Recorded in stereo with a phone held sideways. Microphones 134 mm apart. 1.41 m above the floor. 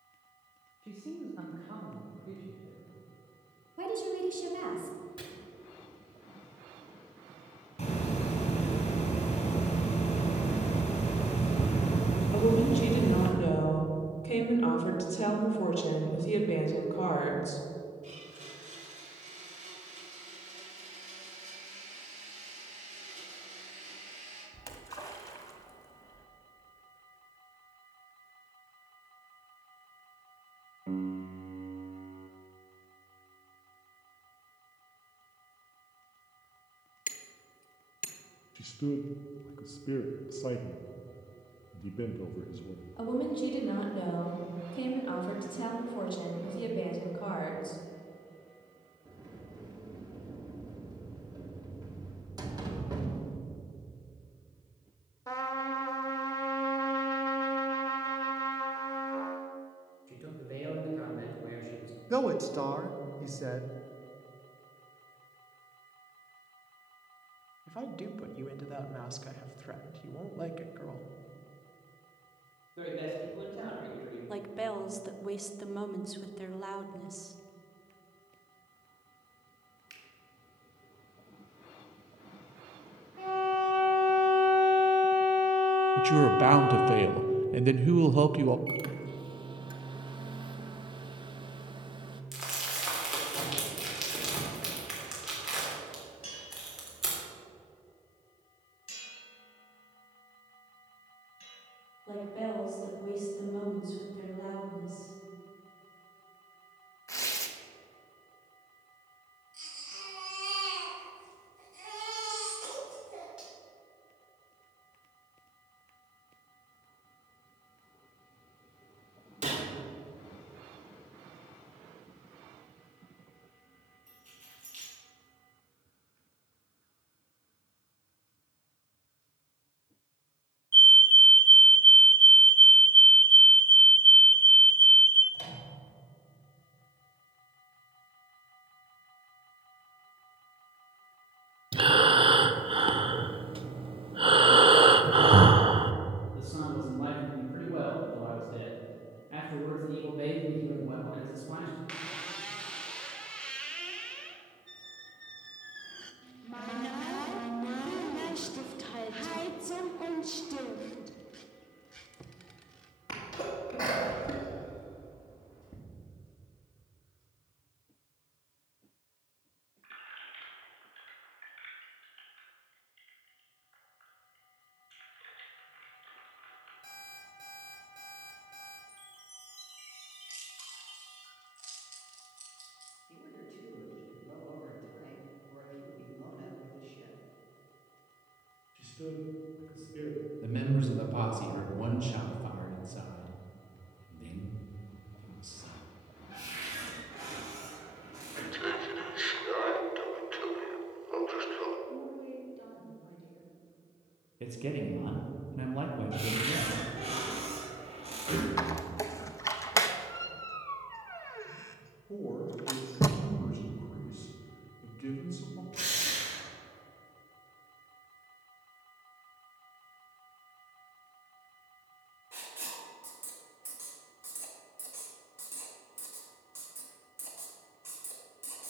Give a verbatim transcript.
She seems uncommonly appreciative. Why does your ladyship ask? A woman she did not know came and offered to tell her fortune if he abandoned cards. She stood like a spirit beside him, and he bent over his woman. A woman she did not know came and offered to tell her fortune if he abandoned cards. She took veil in the convent where she was. Go it, Star, he said. If I do put you into that mask I have threatened, you won't like it, girl. Very best people in town, are you pretty? Like bells that waste the moments with their loudness. But you are bound to fail, and then who will help you up? Like bells that waste the moments with their loudness. Afterwards, the eagle bathed me, feeling well, and as it splashed... Mein Stift halt. Heizung und Stift. Like a spirit. The members of the posse heard one shot fired inside, and then it was silent. It's getting on, and I'm likewise getting on. Or if the numbers increase, if given some.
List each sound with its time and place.
0.8 s a man speaking: 15° right (ahead or behind), 1.5 m; by 2.9 s 45° right (ahead or behind), 2.5 m
3.8 s a woman speaking: 90° right, 2.5 m
5.2 s chopping: 40° right (ahead or behind), 2.5 m
7.8 s a hiss: 55° left (ahead or behind), 2.5 m
12.3 s a woman speaking: 55° left (ahead or behind), 1.9 m
18.0 s a blender: 65° right (ahead or behind), 3.5 m
24.5 s a splash: 25° left (ahead or behind), 1.3 m
30.9 s a piano: 60° right (ahead or behind), 0.8 m
37.1 s hammering: 80° left, 0.9 m
38.5 s a man speaking: 30° left (ahead or behind), 0.6 m
43.0 s a woman speaking: 40° left (ahead or behind), 2 m
49.0 s a sliding door: 30° right (ahead or behind), 1.6 m
55.3 s a trumpet: 25° left (ahead or behind), 1.0 m
60.1 s a man speaking: 25° right (ahead or behind), 4 m
62.1 s a man speaking: 20° right (ahead or behind), 1.0 m
67.7 s a woman speaking: 5° right (ahead or behind), 1.0 m
72.8 s a man speaking: 40° right (ahead or behind), 4 m
74.3 s a woman speaking: centre (ahead or behind), 1.0 m
79.9 s a finger snap: 30° right (ahead or behind), 2 m
83.2 s a violin: 85° right, 2.5 m
86.0 s a woman speaking: 60° right (ahead or behind), 0.5 m
88.7 s a microwave: 35° right (ahead or behind), 0.7 m
92.3 s crumpling: 5° right (ahead or behind), 3.5 m
96.2 s a bell: 45° left (ahead or behind), 4.5 m
102.1 s a woman speaking: 30° left (ahead or behind), 5 m
107.1 s tearing paper: 25° left (ahead or behind), 1.0 m
109.5 s a baby crying: 80° right, 5 m
113.4 s cutlery clinking: 5° right (ahead or behind), 3 m
119.4 s a gunshot: 60° right (ahead or behind), 2.5 m
124.1 s keys jangling: 70° right (ahead or behind), 5 m
130.7 s a fire alarm: 15° left (ahead or behind), 0.8 m
135.3 s a microwave: 55° right (ahead or behind), 2.5 m
141.7 s breathing: 40° right (ahead or behind), 0.6 m
146.3 s a man speaking: 60° right (ahead or behind), 1.9 m
151.9 s a squeak: 10° left (ahead or behind), 0.8 m
156.2 s a cupboard door: 5° left (ahead or behind), 1.0 m
163.1 s a sneeze: 30° left (ahead or behind), 2.5 m
169.8 s keys jangling: 50° right (ahead or behind), 4 m
176.8 s an alarm clock: 35° right (ahead or behind), 3.5 m
178.9 s a chime: 50° left (ahead or behind), 3.5 m
180.3 s chewing: 80° right, 3 m
183.1 s a man speaking: 65° right (ahead or behind), 4 m
188.8 s a man speaking: 10° right (ahead or behind), 5 m
190.4 s a man speaking: 70° right (ahead or behind), 2 m
196.3 s a cupboard door: 25° right (ahead or behind), 4 m
198.5 s laughter: 10° right (ahead or behind), 2.0 m
201.9 s a woman speaking: 45° right (ahead or behind), 4.5 m
204.4 s a man speaking: 60° right (ahead or behind), 1.4 m
206.1 s a cupboard door: 50° right (ahead or behind), 2.5 m
208.6 s a squeak: 25° left (ahead or behind), 0.7 m
212.1 s a man speaking: 20° left (ahead or behind), 2.5 m
215.7 s a drill: 70° right (ahead or behind), 3 m
222.3 s writing: 15° right (ahead or behind), 2.5 m